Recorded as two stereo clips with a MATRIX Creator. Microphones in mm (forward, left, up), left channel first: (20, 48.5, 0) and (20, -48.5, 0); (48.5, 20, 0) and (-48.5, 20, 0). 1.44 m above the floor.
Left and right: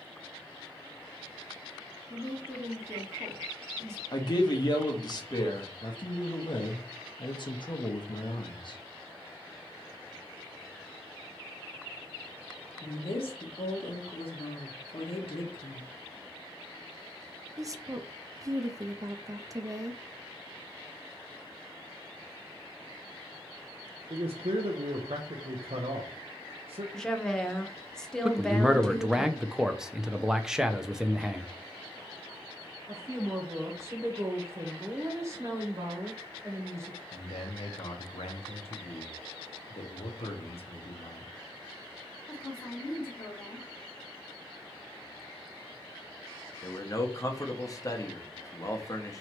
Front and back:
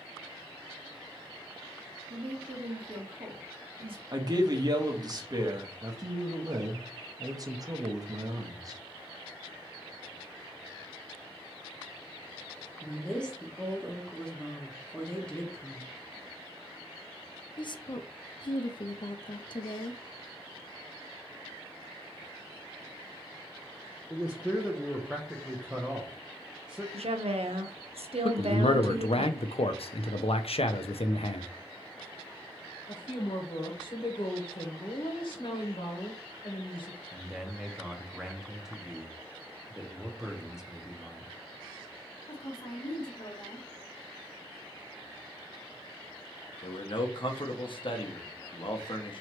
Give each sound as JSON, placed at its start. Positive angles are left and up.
{"t": 2.1, "sound": "a woman speaking", "azimuth_deg": -150, "distance_m": 1.5}
{"t": 4.1, "sound": "a man speaking", "azimuth_deg": 135, "distance_m": 1.2}
{"t": 5.8, "sound": "a man speaking", "azimuth_deg": 130, "distance_m": 1.0}
{"t": 12.8, "sound": "a woman speaking", "azimuth_deg": 80, "distance_m": 0.9}
{"t": 17.6, "sound": "a woman speaking", "azimuth_deg": -35, "distance_m": 0.5}
{"t": 24.1, "sound": "a man speaking", "azimuth_deg": -95, "distance_m": 0.7}
{"t": 26.9, "sound": "a woman speaking", "azimuth_deg": 175, "distance_m": 0.7}
{"t": 28.2, "sound": "a man speaking", "azimuth_deg": -5, "distance_m": 0.6}
{"t": 32.9, "sound": "a woman speaking", "azimuth_deg": -30, "distance_m": 1.0}
{"t": 37.1, "sound": "a man speaking", "azimuth_deg": 95, "distance_m": 0.9}
{"t": 42.3, "sound": "a woman speaking", "azimuth_deg": 45, "distance_m": 1.4}
{"t": 46.6, "sound": "a man speaking", "azimuth_deg": 35, "distance_m": 0.9}